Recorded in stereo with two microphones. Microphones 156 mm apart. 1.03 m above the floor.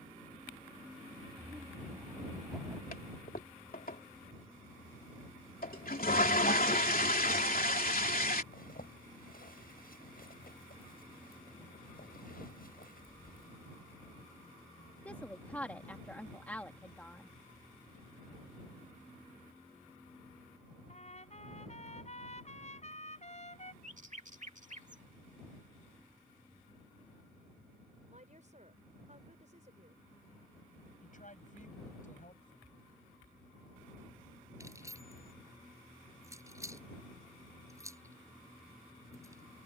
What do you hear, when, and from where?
1.4 s laughter: 15° right (ahead or behind); by 2.8 s 20° right (ahead or behind)
2.9 s a toilet flushing: 75° left (ahead or behind)
8.5 s a zipper: 80° left
15.1 s a woman speaking: 10° left (ahead or behind)
20.9 s a trumpet: 50° left (ahead or behind)
23.8 s a bird: 55° right (ahead or behind)
28.1 s a woman speaking: 55° right (ahead or behind)
31.0 s a woman speaking: 60° left (ahead or behind)
34.6 s keys jangling: 20° right (ahead or behind)